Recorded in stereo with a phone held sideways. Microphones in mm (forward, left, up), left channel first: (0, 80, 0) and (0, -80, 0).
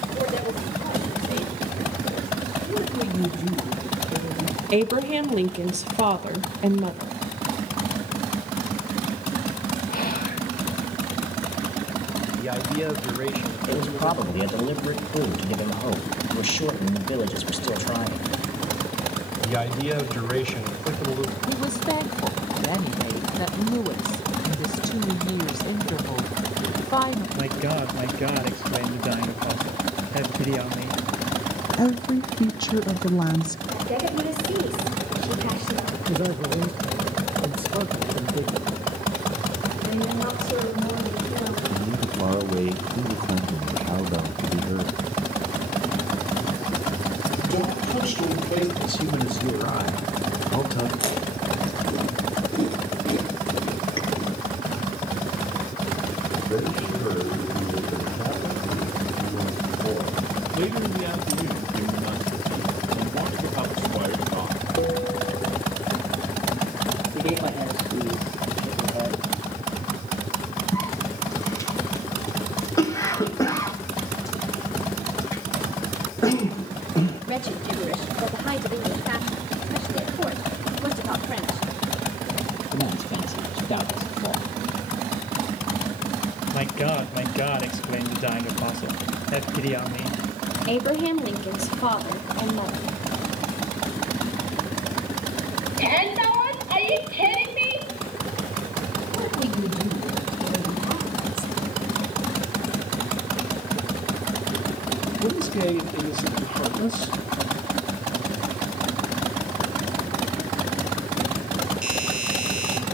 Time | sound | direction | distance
0.1 | a woman speaking | 60° left (ahead or behind) | 4.5 m
2.6 | a woman speaking | 40° right (ahead or behind) | 10 m
4.7 | a woman speaking | 45° right (ahead or behind) | 1.2 m
9.9 | whispering | 65° left (ahead or behind) | 1.4 m
12.3 | a man speaking | 10° right (ahead or behind) | 1.2 m
13.7 | a man speaking | 40° left (ahead or behind) | 1.8 m
19.4 | a man speaking | centre (ahead or behind) | 2 m
21.5 | a woman speaking | 25° left (ahead or behind) | 0.6 m
27.4 | a man speaking | 70° right (ahead or behind) | 0.6 m
31.8 | a woman speaking | 25° left (ahead or behind) | 0.6 m
33.7 | a woman speaking | 70° right (ahead or behind) | 3.5 m
36.1 | a man speaking | 35° right (ahead or behind) | 0.9 m
39.8 | a woman speaking | 30° left (ahead or behind) | 10 m
41.7 | a man speaking | 40° right (ahead or behind) | 1.0 m
47.4 | a man speaking | 50° left (ahead or behind) | 9 m
48.8 | a man speaking | 35° left (ahead or behind) | 3.5 m
51.0 | chewing | 30° left (ahead or behind) | 4 m
56.5 | a man speaking | 20° left (ahead or behind) | 7 m
60.5 | a man speaking | 70° right (ahead or behind) | 2 m
64.8 | a bell | 65° left (ahead or behind) | 3.5 m
67.2 | a man speaking | 40° right (ahead or behind) | 2.5 m
70.7 | a cough | 20° left (ahead or behind) | 1.3 m
77.3 | a woman speaking | 20° right (ahead or behind) | 2.5 m
82.7 | a man speaking | 40° left (ahead or behind) | 1.4 m
86.5 | a man speaking | 55° left (ahead or behind) | 1.1 m
90.7 | a woman speaking | 40° left (ahead or behind) | 1.6 m
95.8 | a shout | 65° right (ahead or behind) | 7 m
99.1 | a woman speaking | 35° right (ahead or behind) | 7 m
105.2 | a man speaking | 50° left (ahead or behind) | 2 m
111.8 | a doorbell | 5° right (ahead or behind) | 3.5 m